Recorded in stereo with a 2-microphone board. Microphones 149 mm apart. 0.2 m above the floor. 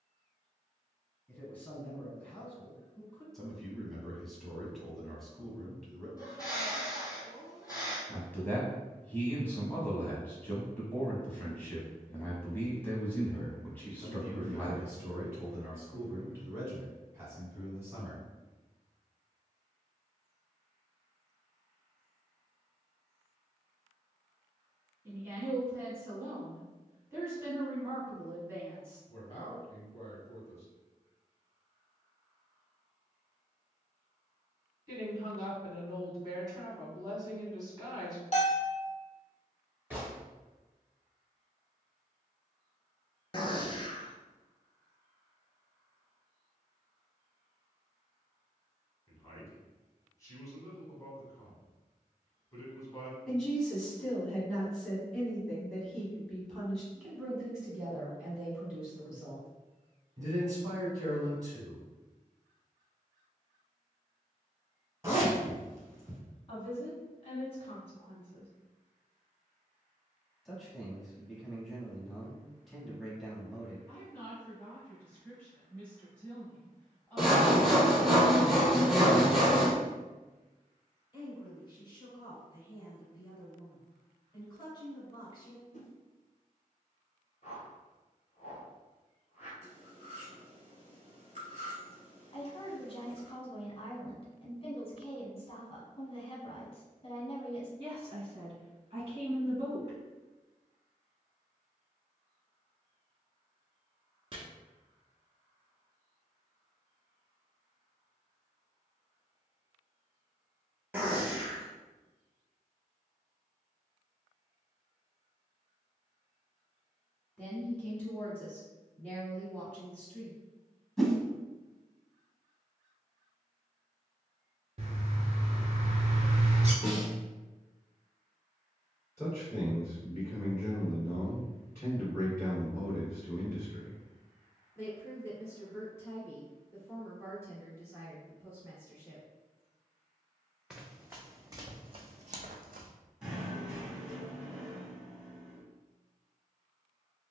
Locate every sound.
1.3 s a man speaking: 10° left (ahead or behind), 1.3 m
3.3 s a man speaking: centre (ahead or behind), 1.1 m
6.2 s a bird: 25° left (ahead or behind), 1.3 m
8.1 s a man speaking: 10° left (ahead or behind), 1.1 m
14.0 s a man speaking: 15° right (ahead or behind), 1.4 m
25.1 s a woman speaking: 20° right (ahead or behind), 1.3 m
29.1 s a man speaking: 20° left (ahead or behind), 1.5 m
34.9 s a woman speaking: 25° right (ahead or behind), 1.7 m
38.3 s a bell: 50° left (ahead or behind), 1.6 m
39.9 s a gunshot: 15° right (ahead or behind), 1.9 m
43.3 s a gunshot: 35° left (ahead or behind), 0.5 m
49.1 s a man speaking: 25° left (ahead or behind), 1.4 m
53.3 s a woman speaking: 5° left (ahead or behind), 1.6 m
56.9 s a woman speaking: 5° right (ahead or behind), 1.8 m
60.2 s a man speaking: 30° right (ahead or behind), 1.3 m
65.0 s a zipper: 20° right (ahead or behind), 1.5 m
66.5 s a woman speaking: 40° left (ahead or behind), 1.9 m
70.5 s a man speaking: centre (ahead or behind), 1.2 m
73.9 s a woman speaking: 10° left (ahead or behind), 1.0 m
77.2 s sawing: centre (ahead or behind), 1.0 m
81.1 s a woman speaking: 30° left (ahead or behind), 1.9 m
85.7 s a whoosh: 65° left (ahead or behind), 0.7 m
87.4 s a whoosh: 50° left (ahead or behind), 0.9 m
89.6 s cutlery clinking: 45° right (ahead or behind), 1.5 m
92.3 s a woman speaking: 40° left (ahead or behind), 1.2 m
97.8 s a woman speaking: 40° right (ahead or behind), 1.7 m
104.3 s chopping: 40° right (ahead or behind), 0.7 m
110.9 s a gunshot: 15° right (ahead or behind), 1.2 m
117.4 s a woman speaking: 10° left (ahead or behind), 1.0 m
121.0 s a whoosh: 5° left (ahead or behind), 0.6 m
124.8 s a bird: 50° right (ahead or behind), 0.8 m
126.8 s a snare drum: 5° right (ahead or behind), 1.4 m
129.2 s a man speaking: 15° left (ahead or behind), 1.9 m
134.8 s a woman speaking: 20° left (ahead or behind), 1.9 m
140.7 s running footsteps: 5° right (ahead or behind), 1.1 m; by 142.9 s 80° right, 0.7 m
143.2 s knocking: 5° right (ahead or behind), 1.2 m